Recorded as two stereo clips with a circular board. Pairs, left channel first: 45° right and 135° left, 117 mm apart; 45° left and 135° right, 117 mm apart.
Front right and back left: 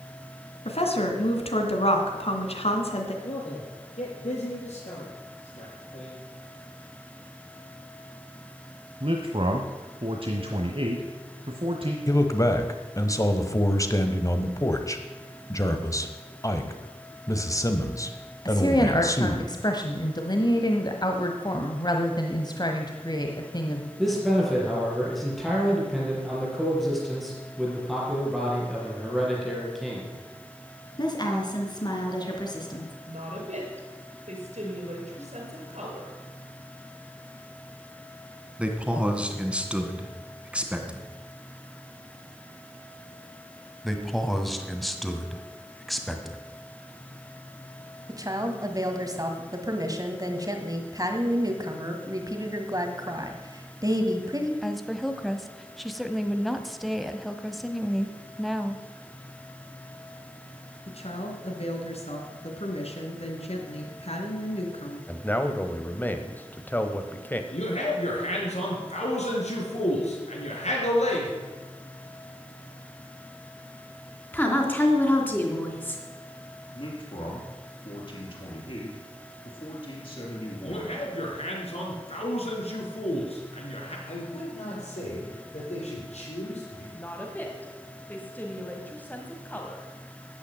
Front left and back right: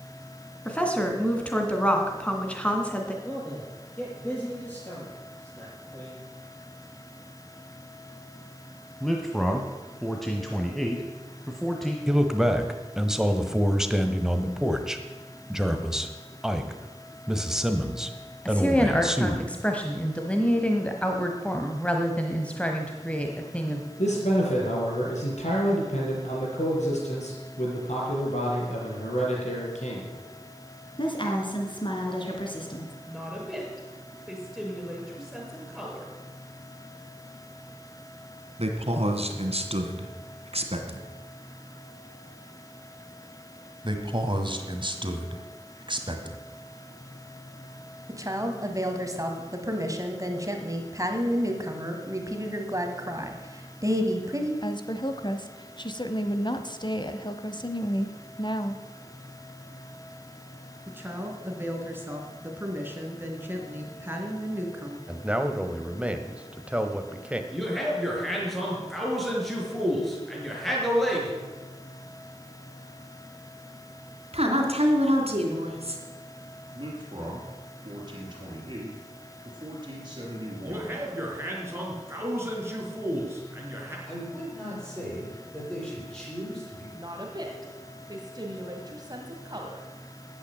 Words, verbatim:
Professor moved toward the rock upon which Hans had been. Okay, get busy with the stone. Lived from fourteen twenty-eight to fourteen. He looked back and saw the four standing on the porch: Jarvis, Ike, Missus Simmons, and old man art found expression in delineating the outward form rather than in striving to create a thing of. This benefit, however, is entirely dependent on the coexistence with the popular body of an hereditary king. Miss Allison smiled at her persistence. Not a bit. They stimulate your sense of color. They paused and stood, expectant. They paused and stood, expectant. The child availed herself of the permission, then gently, patting the newcomer, repeated her glad cry. Baby, pretty. As for Hillcrest, she certainly would not stay at Hillcrest anyway, now. The child availed herself of the permission, then gently, patting the newcomer. And now it only remains to tell what became. You had your hands on thousands, you fools, and you had the leg. Come, I'll tell you what I'll do, boys. Lived from fourteen twenty-eight to fourteen seventy-one. You had your hands on thousands, you fools, and you had. I would not say that they should choose. Not a bit. They stimulate your sense of color.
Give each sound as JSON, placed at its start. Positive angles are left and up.
{"t": 0.7, "sound": "a woman speaking", "azimuth_deg": -35, "distance_m": 2.5}
{"t": 3.2, "sound": "a man speaking", "azimuth_deg": -30, "distance_m": 8.5}
{"t": 9.0, "sound": "a man speaking", "azimuth_deg": 135, "distance_m": 1.4}
{"t": 12.1, "sound": "a man speaking", "azimuth_deg": -55, "distance_m": 1.3}
{"t": 18.4, "sound": "a woman speaking", "azimuth_deg": -30, "distance_m": 1.3}
{"t": 24.0, "sound": "a man speaking", "azimuth_deg": 45, "distance_m": 5.5}
{"t": 31.0, "sound": "a woman speaking", "azimuth_deg": 5, "distance_m": 3.0}
{"t": 33.1, "sound": "a woman speaking", "azimuth_deg": 135, "distance_m": 6.0}
{"t": 38.6, "sound": "a man speaking", "azimuth_deg": -145, "distance_m": 2.0}
{"t": 43.8, "sound": "a man speaking", "azimuth_deg": -135, "distance_m": 1.8}
{"t": 48.1, "sound": "a woman speaking", "azimuth_deg": 180, "distance_m": 1.9}
{"t": 54.6, "sound": "a woman speaking", "azimuth_deg": 45, "distance_m": 1.2}
{"t": 60.9, "sound": "a woman speaking", "azimuth_deg": -65, "distance_m": 3.0}
{"t": 65.1, "sound": "a man speaking", "azimuth_deg": -80, "distance_m": 1.2}
{"t": 67.5, "sound": "a man speaking", "azimuth_deg": -45, "distance_m": 5.0}
{"t": 74.3, "sound": "a woman speaking", "azimuth_deg": -115, "distance_m": 3.0}
{"t": 76.7, "sound": "a man speaking", "azimuth_deg": -85, "distance_m": 5.0}
{"t": 80.6, "sound": "a man speaking", "azimuth_deg": -65, "distance_m": 4.0}
{"t": 84.1, "sound": "a man speaking", "azimuth_deg": -40, "distance_m": 8.0}
{"t": 86.9, "sound": "a woman speaking", "azimuth_deg": -110, "distance_m": 1.9}